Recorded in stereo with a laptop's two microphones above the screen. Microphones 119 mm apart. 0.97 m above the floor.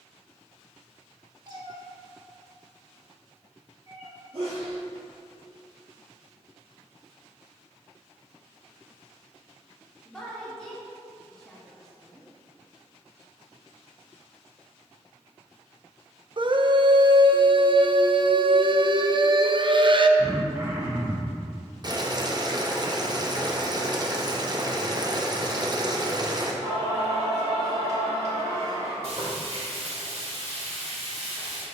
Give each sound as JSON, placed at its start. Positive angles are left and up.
{"t": 1.5, "sound": "a cat meowing", "side_deg": -35, "distance_m": 0.9}
{"t": 4.3, "sound": "a sneeze", "side_deg": -75, "distance_m": 2.0}
{"t": 10.1, "sound": "a woman speaking", "side_deg": 5, "distance_m": 1.8}
{"t": 16.4, "sound": "a scream", "side_deg": -45, "distance_m": 0.5}
{"t": 20.2, "sound": "throat clearing", "side_deg": -20, "distance_m": 1.7}
{"t": 21.8, "sound": "boiling", "side_deg": -35, "distance_m": 0.6}
{"t": 26.6, "sound": "singing", "side_deg": -65, "distance_m": 1.7}
{"t": 29.0, "sound": "frying", "side_deg": -60, "distance_m": 2.0}